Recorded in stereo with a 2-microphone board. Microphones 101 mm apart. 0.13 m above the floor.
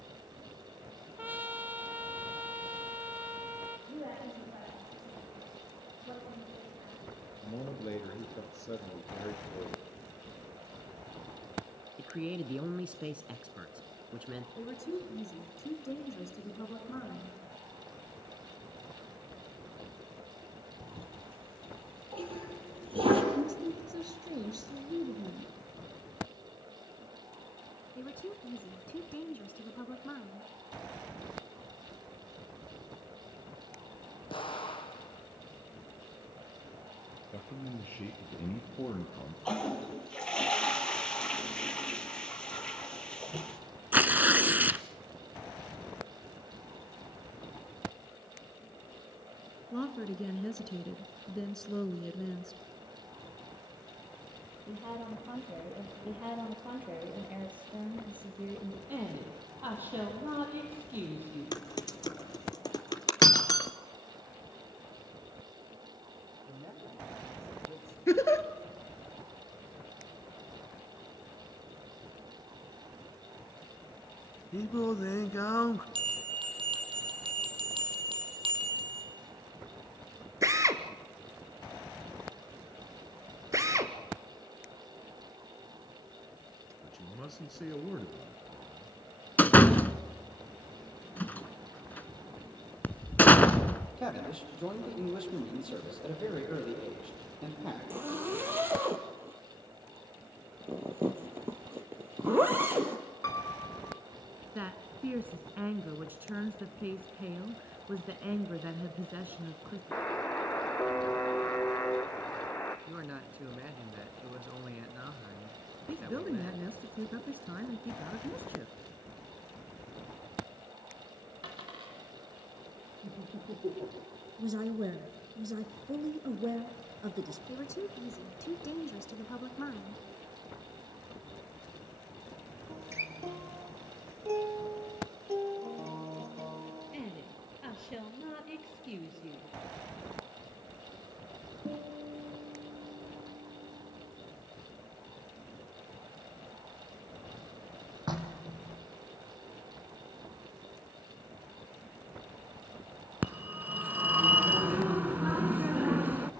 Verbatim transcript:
A moment later, he felt suddenly very cold. It created the only space experts, which meant they were too easy, too dangerous to the public mind. These things so strange, so rude of me. They were too easy, too dangerous to the public mind. Nothing in the shape of any foreign concept. Lawford again hesitated, then slowly advanced. He had, on the contrary, he had, on the contrary, an air of stern and severe indignation. Annie, I shall not excuse you. People think I'm... But you mustn't say a word about it. Cavendish joined the English Marine Service at a very early age, and apparently... That fiercest anger which turns the face pale was the anger that had possession of Christopher. You are not to imagine that it was only at Nauheim. He's that building that nest to take up his time and keep out of mischief. Was I aware, was I fully aware of the dis- They were too easy, too dangerous to the public mind. Annie, I shall not excuse you.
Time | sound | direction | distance
1.2 | a trumpet | 20° right (ahead or behind) | 1.0 m
3.9 | a woman speaking | 40° right (ahead or behind) | 8 m
7.4 | a man speaking | 35° left (ahead or behind) | 2.5 m
12.0 | a man speaking | 15° right (ahead or behind) | 1.1 m
14.6 | a woman speaking | 30° left (ahead or behind) | 6.5 m
20.8 | a toilet flushing | 65° right (ahead or behind) | 4 m
23.3 | a woman speaking | 45° right (ahead or behind) | 2.5 m
27.9 | a woman speaking | 15° left (ahead or behind) | 1.0 m
34.3 | an explosion | 60° left (ahead or behind) | 2.5 m
37.3 | a man speaking | 25° left (ahead or behind) | 2.5 m
39.5 | a toilet flushing | 10° left (ahead or behind) | 1.9 m
43.9 | tearing paper | 20° right (ahead or behind) | 0.7 m
49.7 | a woman speaking | 5° left (ahead or behind) | 1.3 m
54.7 | a woman speaking | 20° right (ahead or behind) | 4.5 m
56.0 | a woman speaking | 15° right (ahead or behind) | 4 m
58.9 | a woman speaking | 20° right (ahead or behind) | 5 m
61.5 | typing on a keyboard | 45° left (ahead or behind) | 1.2 m
63.2 | breaking glass | 45° left (ahead or behind) | 0.9 m
66.5 | a man speaking | 30° right (ahead or behind) | 7 m
68.1 | a giggle | 30° left (ahead or behind) | 1.2 m
74.5 | singing | 30° left (ahead or behind) | 0.6 m
76.0 | a bell | 65° right (ahead or behind) | 3.5 m
80.4 | a drill | 35° right (ahead or behind) | 1.2 m
86.8 | a man speaking | centre (ahead or behind) | 1.4 m
89.4 | a door slam | 20° left (ahead or behind) | 0.9 m
94.0 | a man speaking | 10° right (ahead or behind) | 5 m
97.9 | a zipper | 20° right (ahead or behind) | 2 m
103.2 | a piano | 35° left (ahead or behind) | 0.5 m
104.5 | a woman speaking | 20° right (ahead or behind) | 1.1 m
109.9 | a buzzer | 20° left (ahead or behind) | 1.5 m
112.9 | a man speaking | 15° right (ahead or behind) | 1.1 m
115.9 | a man speaking | 20° right (ahead or behind) | 1.3 m
121.4 | a dropped coin | 55° right (ahead or behind) | 5 m
123.0 | laughter | 55° right (ahead or behind) | 5 m
124.4 | a woman speaking | 45° right (ahead or behind) | 1.8 m
127.5 | a woman speaking | 30° left (ahead or behind) | 1.3 m
132.7 | a guitar | 30° right (ahead or behind) | 1.8 m
136.9 | a woman speaking | 5° right (ahead or behind) | 2 m
141.7 | a guitar | 55° right (ahead or behind) | 4 m
148.1 | knocking | 50° right (ahead or behind) | 3.5 m
153.2 | a phone ringing | 20° right (ahead or behind) | 0.6 m